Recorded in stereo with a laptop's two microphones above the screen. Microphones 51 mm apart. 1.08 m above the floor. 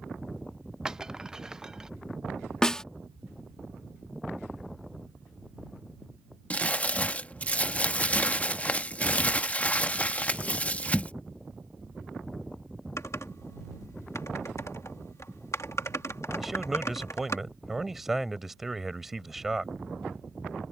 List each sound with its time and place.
0.8 s breaking glass: 10° right (ahead or behind)
2.6 s a snare drum: 15° left (ahead or behind)
6.5 s crumpling: 30° left (ahead or behind)
13.0 s typing on a keyboard: 70° left (ahead or behind)
16.4 s a man speaking: 5° right (ahead or behind)